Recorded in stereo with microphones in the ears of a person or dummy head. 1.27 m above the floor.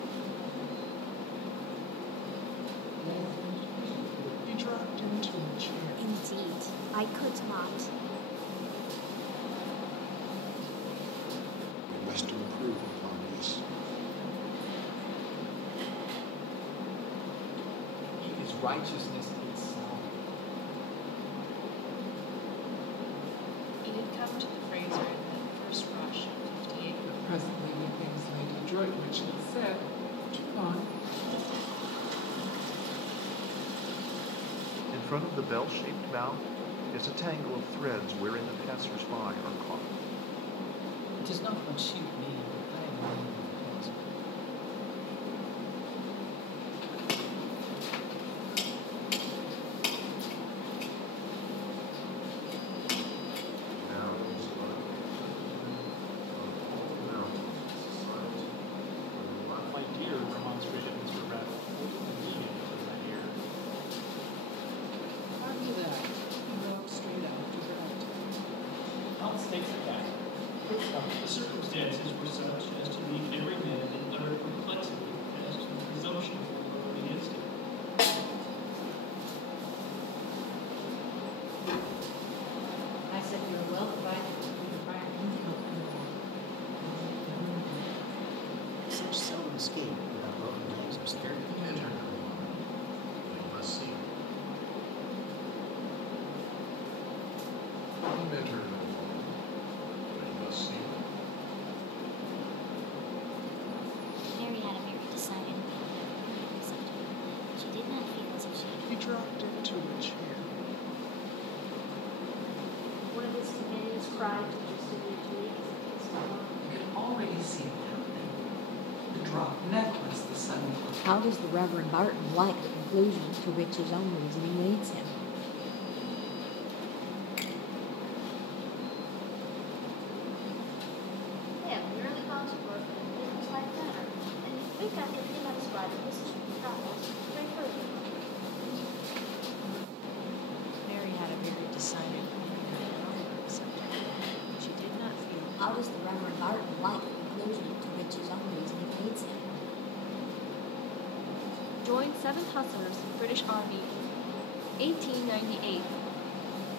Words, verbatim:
You dropped into a chair. Indeed, I could not. We must improve upon this. He is righteousness itself. He had come to the Fraser in that first rush of fifty-eight. But presently, methinks Lady Droitwich had said, "Come on." In front of the bell-shaped mouth is a tangle of threads wherein the passers-by are caught. It does not unsuit me, but I am willing to propose. My dear, remonstrated Mister Rattle, holding the meaning of that ear. After that, he walked straight out to bed. Else takes it back. The circumstances were such as to leave every man in utter perplexity as to the presumption of the against him. I said you were well provided with the fire inflow. Such seldom escape without broken legs or scared. Enter, we must see. Enter, we must see. Mary had a very decided opinion of something. She did not feel as if she had. He dropped into a chair. One of his companions cried interestingly to me as it was gone. We had already seen it happening. The drop necklace, the sudden. How does the Reverend Barton like the conclusion to which his own reasoning leads him? They have merely gone to work in a business-like manner, and you think I could be satisfied with Missus Raffles to bring her to them. Mary had a very decided opinion on the subject. She did not feel. How does the Reverend Barton like the conclusion to which his own reasoning leads him? Joined seventh Hussars, British Army, eighteen ninety-eight.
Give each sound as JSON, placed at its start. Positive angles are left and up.
{"t": 3.0, "sound": "a woman speaking", "side_deg": -10, "distance_m": 7.5}
{"t": 4.5, "sound": "a woman speaking", "side_deg": 60, "distance_m": 2.5}
{"t": 6.0, "sound": "a woman speaking", "side_deg": -70, "distance_m": 0.5}
{"t": 11.9, "sound": "a man speaking", "side_deg": -35, "distance_m": 0.8}
{"t": 18.2, "sound": "a man speaking", "side_deg": 25, "distance_m": 2.5}
{"t": 23.8, "sound": "a woman speaking", "side_deg": 65, "distance_m": 3.0}
{"t": 27.0, "sound": "a woman speaking", "side_deg": 65, "distance_m": 2.5}
{"t": 31.1, "sound": "a toilet flushing", "side_deg": -85, "distance_m": 3.0}
{"t": 34.9, "sound": "a man speaking", "side_deg": -15, "distance_m": 0.6}
{"t": 41.2, "sound": "a man speaking", "side_deg": 40, "distance_m": 1.5}
{"t": 47.1, "sound": "chopping", "side_deg": 50, "distance_m": 2.5}
{"t": 53.7, "sound": "a man speaking", "side_deg": -65, "distance_m": 5.5}
{"t": 59.7, "sound": "a man speaking", "side_deg": -15, "distance_m": 1.5}
{"t": 65.4, "sound": "a woman speaking", "side_deg": -45, "distance_m": 0.9}
{"t": 69.2, "sound": "a man speaking", "side_deg": 30, "distance_m": 5.0}
{"t": 71.2, "sound": "a man speaking", "side_deg": 80, "distance_m": 7.0}
{"t": 78.0, "sound": "a snare drum", "side_deg": 70, "distance_m": 2.0}
{"t": 81.7, "sound": "tapping", "side_deg": 50, "distance_m": 1.3}
{"t": 83.1, "sound": "a woman speaking", "side_deg": 45, "distance_m": 2.0}
{"t": 85.2, "sound": "a woman speaking", "side_deg": -50, "distance_m": 1.2}
{"t": 88.9, "sound": "a man speaking", "side_deg": -20, "distance_m": 1.2}
{"t": 91.5, "sound": "a man speaking", "side_deg": -80, "distance_m": 5.0}
{"t": 98.2, "sound": "a man speaking", "side_deg": 25, "distance_m": 3.5}
{"t": 104.4, "sound": "a woman speaking", "side_deg": -30, "distance_m": 0.7}
{"t": 108.9, "sound": "a woman speaking", "side_deg": 60, "distance_m": 1.1}
{"t": 113.1, "sound": "a woman speaking", "side_deg": 5, "distance_m": 1.6}
{"t": 116.6, "sound": "a woman speaking", "side_deg": -5, "distance_m": 7.0}
{"t": 121.0, "sound": "a woman speaking", "side_deg": 55, "distance_m": 0.5}
{"t": 127.4, "sound": "a finger snap", "side_deg": 70, "distance_m": 3.5}
{"t": 131.6, "sound": "a woman speaking", "side_deg": 10, "distance_m": 4.5}
{"t": 134.7, "sound": "a woman speaking", "side_deg": -10, "distance_m": 2.5}
{"t": 140.9, "sound": "a woman speaking", "side_deg": 75, "distance_m": 0.6}
{"t": 145.6, "sound": "a woman speaking", "side_deg": 45, "distance_m": 1.7}
{"t": 151.8, "sound": "a woman speaking", "side_deg": 75, "distance_m": 0.9}